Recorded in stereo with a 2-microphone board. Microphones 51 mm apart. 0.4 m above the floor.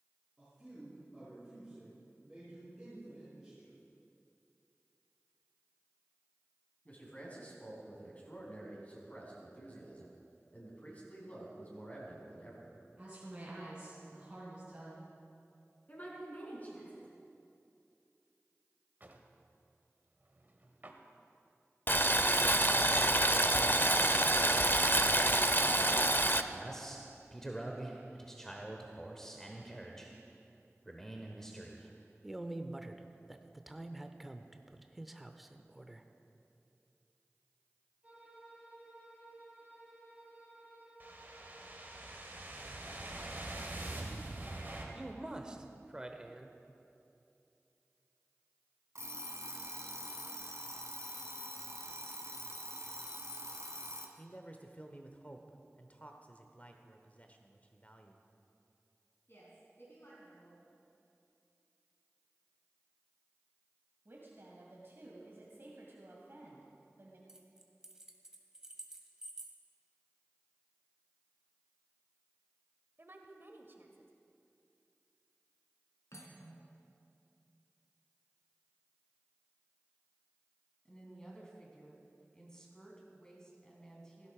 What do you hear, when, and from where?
0.4 s a man speaking: centre (ahead or behind), 6 m
6.8 s a man speaking: 30° left (ahead or behind), 4 m
13.0 s a woman speaking: 20° right (ahead or behind), 4 m
15.9 s a woman speaking: 35° left (ahead or behind), 5 m
19.0 s a drawer: 35° right (ahead or behind), 1.1 m
21.9 s boiling: 45° left (ahead or behind), 0.5 m
26.5 s a man speaking: 10° left (ahead or behind), 1.1 m
32.2 s a man speaking: centre (ahead or behind), 0.8 m
38.0 s a violin: 25° right (ahead or behind), 5 m
41.0 s a whoosh: 40° right (ahead or behind), 2 m
45.0 s a man speaking: 15° right (ahead or behind), 1.1 m
49.0 s an alarm clock: 75° right (ahead or behind), 1.2 m
54.2 s a man speaking: 30° left (ahead or behind), 1.0 m
59.3 s a woman speaking: 50° left (ahead or behind), 4 m
64.0 s a woman speaking: 50° right (ahead or behind), 1.9 m
67.3 s keys jangling: 10° right (ahead or behind), 1.4 m
73.0 s a woman speaking: 45° right (ahead or behind), 1.5 m
76.1 s cutlery clinking: 70° left (ahead or behind), 2.5 m
80.8 s a woman speaking: 15° left (ahead or behind), 3 m